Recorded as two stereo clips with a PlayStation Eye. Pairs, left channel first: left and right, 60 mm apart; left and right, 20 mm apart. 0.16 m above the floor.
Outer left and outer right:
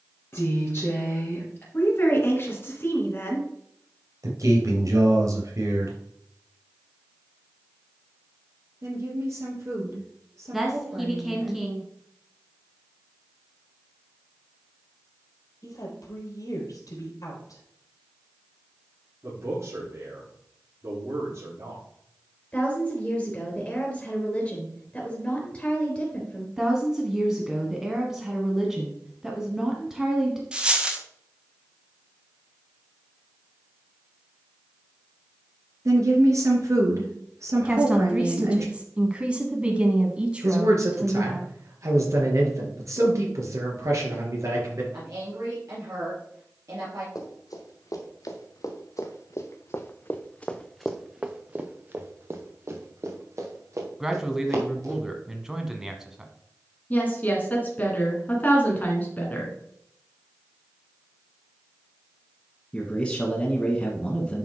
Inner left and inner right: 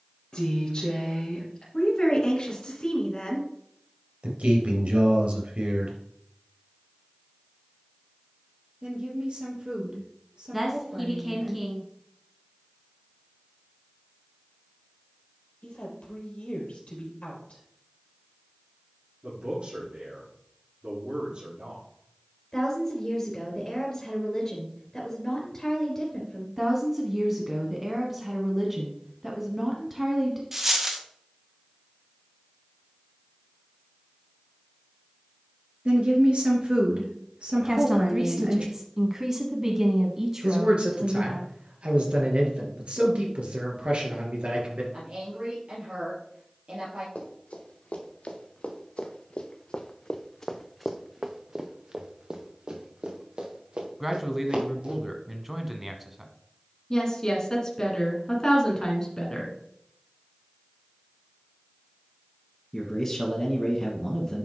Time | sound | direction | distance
0.3 | a woman speaking | 40° left (ahead or behind) | 3 m
1.7 | a woman speaking | 40° left (ahead or behind) | 2.5 m
4.2 | a man speaking | 65° right (ahead or behind) | 3 m
8.8 | a woman speaking | 55° right (ahead or behind) | 4 m
10.5 | a woman speaking | 5° right (ahead or behind) | 1.5 m
15.6 | a woman speaking | 75° left (ahead or behind) | 3.5 m
19.2 | a man speaking | 50° right (ahead or behind) | 5 m
22.5 | a woman speaking | 20° left (ahead or behind) | 3.5 m
26.6 | a woman speaking | 10° right (ahead or behind) | 1.4 m
30.5 | a dropped coin | 15° right (ahead or behind) | 1.4 m
35.9 | a woman speaking | 60° right (ahead or behind) | 3 m
37.6 | a woman speaking | 20° right (ahead or behind) | 1.0 m
40.4 | a man speaking | 60° right (ahead or behind) | 3 m
44.9 | a woman speaking | 65° right (ahead or behind) | 4 m
47.1 | running footsteps | 85° left | 2.5 m
54.0 | a man speaking | 10° right (ahead or behind) | 1.2 m
56.9 | a woman speaking | 30° left (ahead or behind) | 2 m
62.7 | a man speaking | 15° left (ahead or behind) | 1.6 m